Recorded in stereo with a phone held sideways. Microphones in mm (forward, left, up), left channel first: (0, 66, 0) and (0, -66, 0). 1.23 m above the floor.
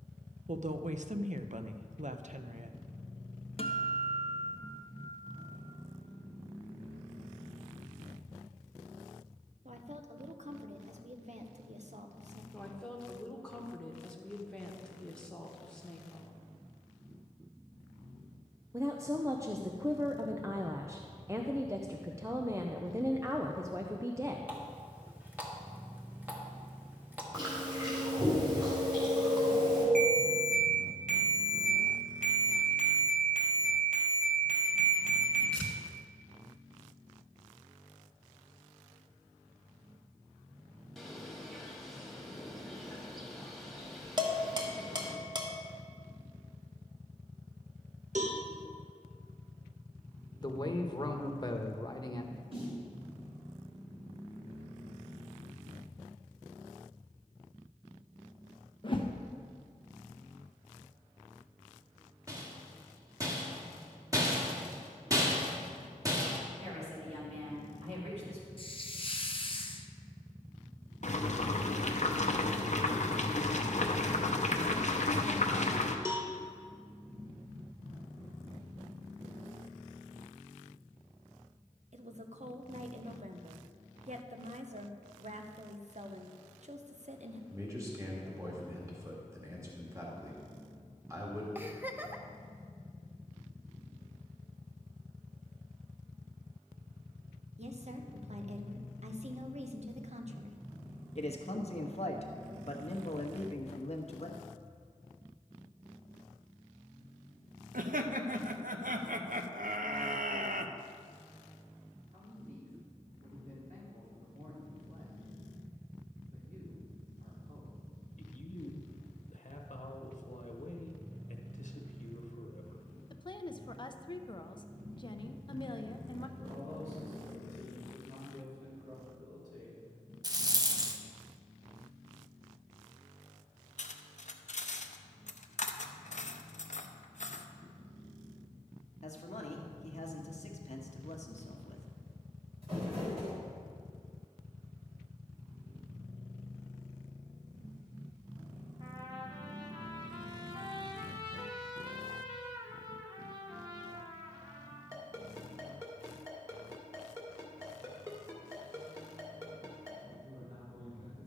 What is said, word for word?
Well, don't waste them here, Bunny, laughed Henriette. Well, I felt a little comforted as we advanced to the assault of Snake Hollow. Well, I felt a little comforted as we advanced to the assault of Snake Hollow. Without so much as the quiver of an eyelash, Anthony Dexter could tell a man that within an hour his wife would be dead. The wave roamed a boat riding at me. Harry, said the young man, I have reached this. It was a cold night in November, yet the miser, wrathfully sullen, chose to sit in him. Major scanned the boy from head to foot and answered emphatically, I would... Yes, sir, replied Edward. I see no reason to the contrary. It is clumsy in flight, but nimble in moving from limb to limb. For us three girls, Jenny, Amelia, and my... As for money, he hasn't a sixpence to bless himself with.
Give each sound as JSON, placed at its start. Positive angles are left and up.
{"t": 0.5, "sound": "a woman speaking", "side_deg": -60, "distance_m": 0.5}
{"t": 3.6, "sound": "a guitar", "side_deg": 45, "distance_m": 0.7}
{"t": 9.7, "sound": "a woman speaking", "side_deg": -55, "distance_m": 0.8}
{"t": 12.5, "sound": "a woman speaking", "side_deg": 5, "distance_m": 1.5}
{"t": 18.7, "sound": "a woman speaking", "side_deg": -20, "distance_m": 0.5}
{"t": 24.5, "sound": "a running tap", "side_deg": -15, "distance_m": 1.5}
{"t": 27.3, "sound": "chewing", "side_deg": -30, "distance_m": 3.5}
{"t": 29.9, "sound": "a ringtone", "side_deg": -75, "distance_m": 2.5}
{"t": 35.5, "sound": "tearing paper", "side_deg": 5, "distance_m": 1.9}
{"t": 41.0, "sound": "a bird", "side_deg": 0, "distance_m": 1.5}
{"t": 44.2, "sound": "dishes clattering", "side_deg": -30, "distance_m": 1.2}
{"t": 48.1, "sound": "a cowbell", "side_deg": -65, "distance_m": 1.1}
{"t": 50.4, "sound": "a man speaking", "side_deg": 30, "distance_m": 0.9}
{"t": 52.5, "sound": "a snare drum", "side_deg": -40, "distance_m": 4.5}
{"t": 58.8, "sound": "a whoosh", "side_deg": 40, "distance_m": 0.9}
{"t": 62.3, "sound": "a rattle", "side_deg": -25, "distance_m": 1.8}
{"t": 66.6, "sound": "a woman speaking", "side_deg": -55, "distance_m": 3.5}
{"t": 68.6, "sound": "a hiss", "side_deg": 40, "distance_m": 0.7}
{"t": 71.0, "sound": "boiling", "side_deg": 60, "distance_m": 0.8}
{"t": 76.0, "sound": "a cowbell", "side_deg": -20, "distance_m": 1.0}
{"t": 81.9, "sound": "a woman speaking", "side_deg": -55, "distance_m": 0.8}
{"t": 87.5, "sound": "a man speaking", "side_deg": -20, "distance_m": 2.0}
{"t": 91.5, "sound": "a giggle", "side_deg": -15, "distance_m": 0.7}
{"t": 97.6, "sound": "a woman speaking", "side_deg": -55, "distance_m": 0.9}
{"t": 101.2, "sound": "a man speaking", "side_deg": 50, "distance_m": 1.1}
{"t": 107.7, "sound": "laughter", "side_deg": -85, "distance_m": 0.8}
{"t": 112.1, "sound": "a man speaking", "side_deg": -70, "distance_m": 3.5}
{"t": 118.2, "sound": "a man speaking", "side_deg": 65, "distance_m": 1.2}
{"t": 123.1, "sound": "a woman speaking", "side_deg": 35, "distance_m": 0.7}
{"t": 126.4, "sound": "a man speaking", "side_deg": -75, "distance_m": 4.0}
{"t": 130.2, "sound": "a rattle", "side_deg": -30, "distance_m": 0.8}
{"t": 133.8, "sound": "cutlery clinking", "side_deg": 60, "distance_m": 0.6}
{"t": 139.0, "sound": "a man speaking", "side_deg": 55, "distance_m": 1.3}
{"t": 142.6, "sound": "crumpling", "side_deg": -45, "distance_m": 4.0}
{"t": 148.8, "sound": "a trumpet", "side_deg": -35, "distance_m": 1.5}
{"t": 154.9, "sound": "a ringtone", "side_deg": -20, "distance_m": 2.0}
{"t": 160.2, "sound": "a man speaking", "side_deg": -45, "distance_m": 4.0}